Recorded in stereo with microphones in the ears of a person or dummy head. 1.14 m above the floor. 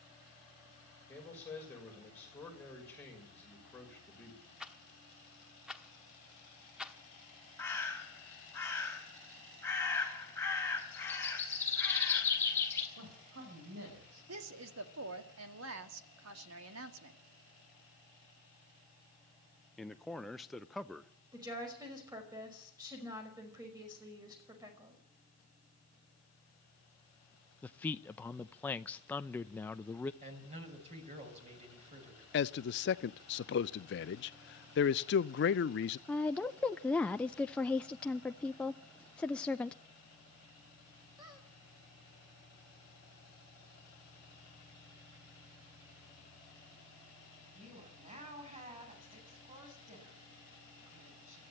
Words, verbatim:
Campbell says there was an extraordinary change as he approached the beat. This is the fourth and last cautionary announcement. In the corner stood a cupboard. The jars for this purpose should not have been previously used for pickling. The feet upon the planks thundered now to the rhythm. And none of the three girls made any further. As to the second supposed advantage, there is still greater reason. I don't think that is good for hasty-tempered people, said the servant. You will now have a six-course dinner.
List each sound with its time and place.
1.1 s a man speaking: 15° left (ahead or behind), 6 m
4.6 s a rattle: centre (ahead or behind), 1.2 m
7.6 s a bird: 15° left (ahead or behind), 4 m
13.0 s a man speaking: 75° right (ahead or behind), 5.5 m
14.3 s a woman speaking: 80° right, 2 m
19.8 s a man speaking: 5° left (ahead or behind), 0.8 m
21.3 s a woman speaking: 15° right (ahead or behind), 5.5 m
27.6 s a man speaking: 10° left (ahead or behind), 0.7 m
30.2 s a man speaking: 40° right (ahead or behind), 6.5 m
32.3 s a man speaking: 55° left (ahead or behind), 0.7 m
36.1 s a woman speaking: 5° left (ahead or behind), 0.5 m
41.2 s a squeak: 25° right (ahead or behind), 5 m
47.5 s a woman speaking: 35° right (ahead or behind), 7.5 m